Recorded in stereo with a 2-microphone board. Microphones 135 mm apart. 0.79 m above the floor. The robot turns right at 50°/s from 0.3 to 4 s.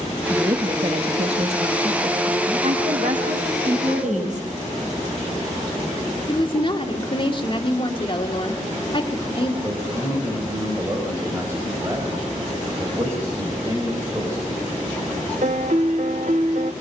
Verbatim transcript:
Muito diferente, a gente não se identifica É totalmente. aquilo, that's what simple is. Using our explanation that he wanted, Eleanor. I could pay But the tone in the room below us did not seem flattered. Her voice seemed plainly forced.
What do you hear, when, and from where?
0.3 s a woman speaking: 140° right, 1.4 m; by 2.7 s 25° right, 1.4 m
2.6 s a woman speaking: 135° right, 5.5 m; by 4.4 s 65° right, 5.5 m
6.3 s a woman speaking: 40° left (ahead or behind), 2 m
9.6 s a man speaking: 20° right (ahead or behind), 5 m
15.4 s a piano: 65° right (ahead or behind), 0.9 m